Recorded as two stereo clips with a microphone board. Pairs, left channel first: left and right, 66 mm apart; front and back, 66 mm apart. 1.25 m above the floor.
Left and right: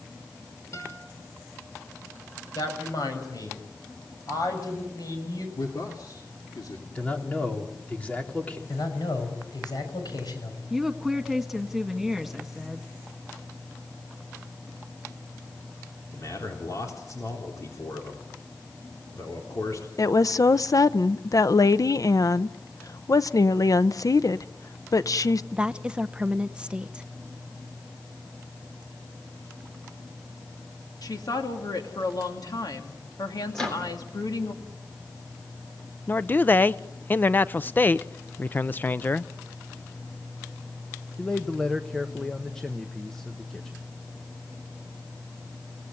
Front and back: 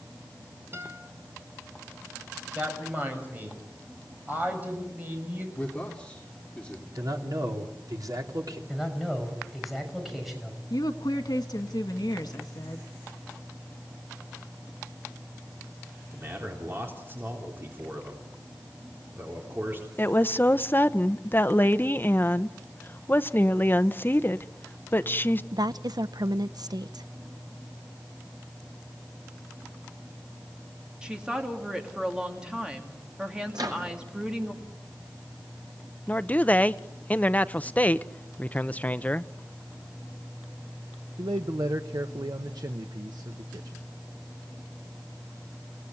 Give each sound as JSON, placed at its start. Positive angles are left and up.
{"t": 0.7, "sound": "a guitar", "azimuth_deg": 130, "distance_m": 5.0}
{"t": 2.5, "sound": "a woman speaking", "azimuth_deg": 115, "distance_m": 7.0}
{"t": 5.5, "sound": "a man speaking", "azimuth_deg": 70, "distance_m": 2.5}
{"t": 7.0, "sound": "a man speaking", "azimuth_deg": 160, "distance_m": 3.5}
{"t": 8.7, "sound": "a man speaking", "azimuth_deg": 90, "distance_m": 5.5}
{"t": 10.7, "sound": "a woman speaking", "azimuth_deg": 0, "distance_m": 1.9}
{"t": 16.1, "sound": "a man speaking", "azimuth_deg": 125, "distance_m": 3.5}
{"t": 20.0, "sound": "a woman speaking", "azimuth_deg": 60, "distance_m": 0.7}
{"t": 25.5, "sound": "a woman speaking", "azimuth_deg": -165, "distance_m": 0.7}
{"t": 31.0, "sound": "a woman speaking", "azimuth_deg": 105, "distance_m": 2.5}
{"t": 33.5, "sound": "a microwave", "azimuth_deg": 170, "distance_m": 3.5}
{"t": 36.1, "sound": "a man speaking", "azimuth_deg": 50, "distance_m": 0.6}
{"t": 41.2, "sound": "a man speaking", "azimuth_deg": 170, "distance_m": 1.0}